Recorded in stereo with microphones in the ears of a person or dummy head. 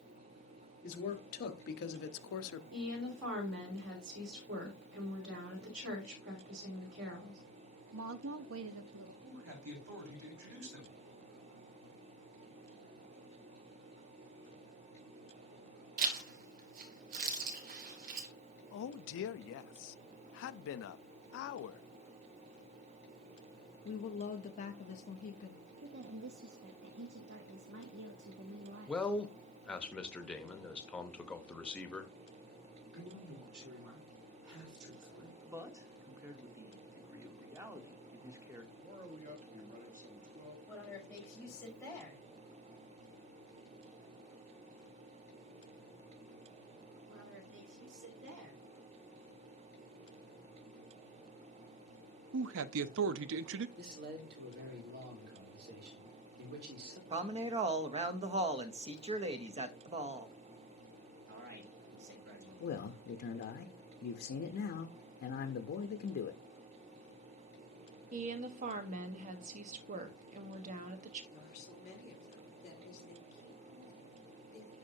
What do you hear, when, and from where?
0.8 s a man speaking: 45° left (ahead or behind), 1.5 m; by 2.6 s 75° left (ahead or behind), 0.8 m
2.7 s a woman speaking: 60° right (ahead or behind), 4 m
7.9 s a woman speaking: 75° right (ahead or behind), 0.8 m
9.2 s a man speaking: 80° right, 4 m
16.0 s a zipper: 50° right (ahead or behind), 1.4 m
18.7 s a man speaking: 70° left (ahead or behind), 0.5 m
23.9 s a woman speaking: 45° left (ahead or behind), 0.8 m
25.8 s a woman speaking: 60° right (ahead or behind), 0.8 m
28.9 s a man speaking: 10° left (ahead or behind), 0.9 m
32.9 s a man speaking: 65° right (ahead or behind), 5.5 m
35.5 s a man speaking: 15° right (ahead or behind), 1.1 m
38.8 s a man speaking: 40° right (ahead or behind), 1.3 m
40.7 s a woman speaking: 15° left (ahead or behind), 4.5 m
47.1 s a woman speaking: 65° right (ahead or behind), 3.5 m
52.3 s a man speaking: 75° right (ahead or behind), 0.5 m
53.8 s a man speaking: 55° right (ahead or behind), 2 m
57.1 s a woman speaking: 30° right (ahead or behind), 0.7 m
61.3 s a man speaking: 60° right (ahead or behind), 1.9 m
62.6 s a man speaking: 60° left (ahead or behind), 0.7 m
68.1 s a woman speaking: 45° right (ahead or behind), 1.1 m
71.3 s a woman speaking: 50° left (ahead or behind), 5 m